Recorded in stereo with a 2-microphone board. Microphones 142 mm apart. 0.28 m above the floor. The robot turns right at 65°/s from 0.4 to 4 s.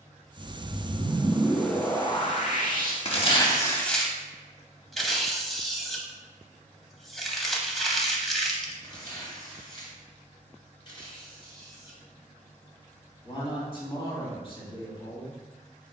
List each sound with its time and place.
0.4 s a whoosh: 75° right, 0.7 m; by 3.0 s 90° left, 0.7 m
3.0 s tearing paper: 115° left, 0.6 m; by 8.7 s straight behind, 0.6 m
8.8 s tearing paper: 35° left (ahead or behind), 1.1 m
13.2 s a man speaking: 40° left (ahead or behind), 1.6 m